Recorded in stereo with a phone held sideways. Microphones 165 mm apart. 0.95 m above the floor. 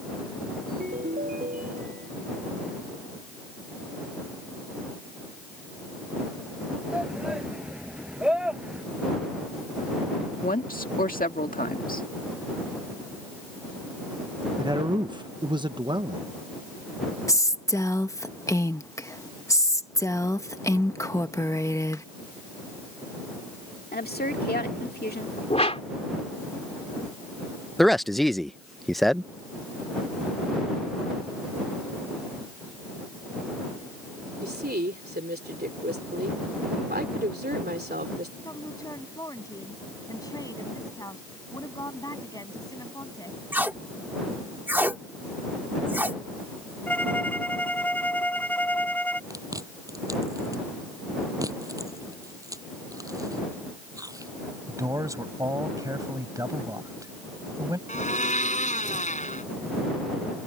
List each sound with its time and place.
0.7 s a ringtone: 60° right (ahead or behind)
6.9 s a shout: 5° right (ahead or behind)
10.4 s a woman speaking: 60° left (ahead or behind)
14.6 s a man speaking: 30° right (ahead or behind)
17.3 s a woman speaking: 20° left (ahead or behind)
23.9 s a woman speaking: 75° left (ahead or behind)
25.5 s a whoosh: 40° left (ahead or behind)
27.8 s a man speaking: centre (ahead or behind)
34.4 s a woman speaking: 75° right (ahead or behind)
38.5 s a woman speaking: 20° left (ahead or behind)
43.5 s tape being pulled: 10° right (ahead or behind)
46.9 s a violin: 10° left (ahead or behind)
49.3 s chewing: 20° right (ahead or behind)
54.7 s a man speaking: 20° right (ahead or behind)
57.9 s a blender: 50° left (ahead or behind)